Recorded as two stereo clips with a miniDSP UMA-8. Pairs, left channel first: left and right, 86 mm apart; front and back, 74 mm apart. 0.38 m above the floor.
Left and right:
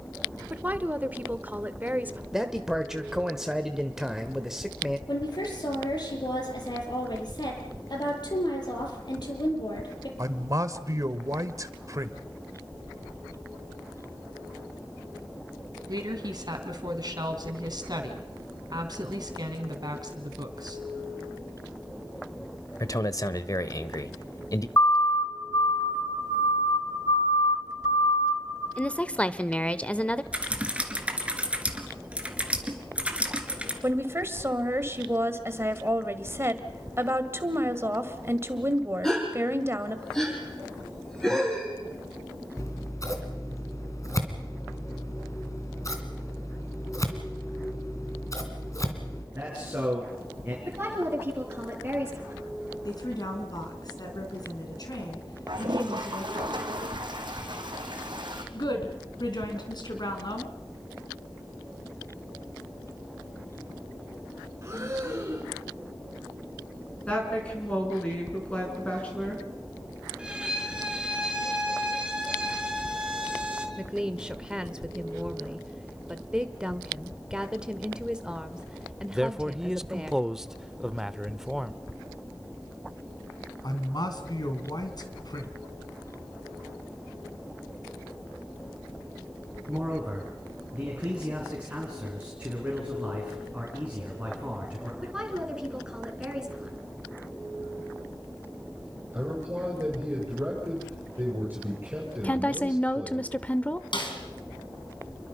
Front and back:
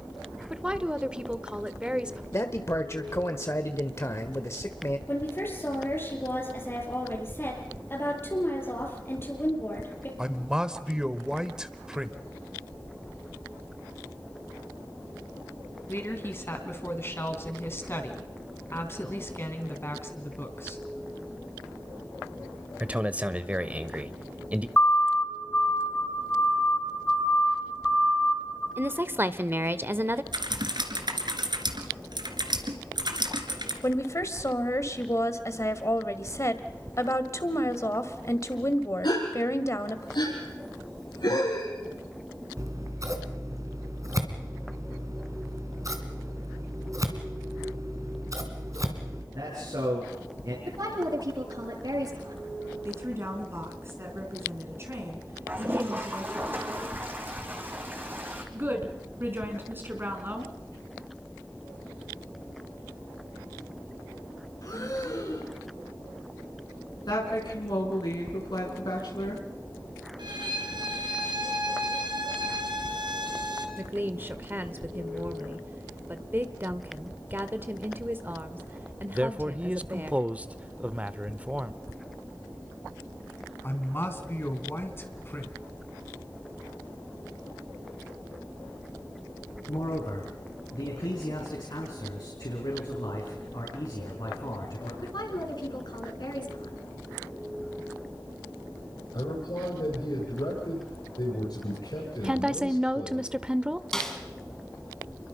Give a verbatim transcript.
But why do other people call it Barry's? That departure coincided in time with a sick man. When we first saw her, she was, as I have already said, about two miles off and to windward. I must be a white prince. Later, he sat before the shelves in his study, absently scanning the backs of the books. Her tone had sounded very angry. Indeed. In the sex life and marriage as another... When we first saw her, she was, as I have already said, about two miles off and to windward, bearing down a... That's so... But why do other people call it Barry's Club? They threw down the box that represented a train and came into their court. Good, rejoined Mister Brownlow. That I can well believe, replied the bachelor. McLean shook hands with him warmly, but Big Duncan gathered him into his arms and therefore hugged him he is composed of matter and form. I must be a white prince. Moreover, the ecclesiastic's answers to the riddles of life are easier by far to work. But why do other people call it Barry's Pond? I replied that he had directed they were to be kept in... Can't I say no to Mister Pendrell?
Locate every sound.
0.5 s a woman speaking: 120° right, 1.1 m
2.3 s a man speaking: 5° right, 1.2 m
5.1 s a woman speaking: 60° left, 8 m
10.2 s a man speaking: 105° right, 1.4 m
15.9 s a woman speaking: 55° right, 3.5 m
22.8 s a man speaking: 115° left, 1.2 m
24.8 s a siren: 55° left, 2.5 m; by 28.7 s 90° left, 5.5 m
28.8 s a woman speaking: 155° left, 0.9 m
30.3 s typing on a keyboard: 165° right, 2.5 m
33.8 s a woman speaking: 35° right, 1.9 m
39.0 s a gasp: 5° left, 8.5 m
42.6 s scissors: 140° left, 3 m
49.4 s a man speaking: 160° right, 7 m
50.6 s a woman speaking: 155° right, 9.5 m
52.9 s a woman speaking: 125° left, 4 m
55.5 s a toilet flushing: 115° right, 3 m
58.5 s a woman speaking: 120° left, 4.5 m
64.6 s breathing: 35° right, 5 m
67.1 s a woman speaking: 15° left, 5.5 m
70.2 s a violin: 170° right, 3.5 m
73.8 s a woman speaking: 160° right, 1.0 m
79.1 s a man speaking: 165° right, 0.8 m
83.6 s a man speaking: 55° left, 3 m
89.7 s a man speaking: 15° right, 5 m
95.0 s a woman speaking: 10° right, 5 m
99.1 s a man speaking: 20° right, 8 m
102.2 s a woman speaking: 125° left, 0.8 m
103.9 s a snare drum: 80° left, 4 m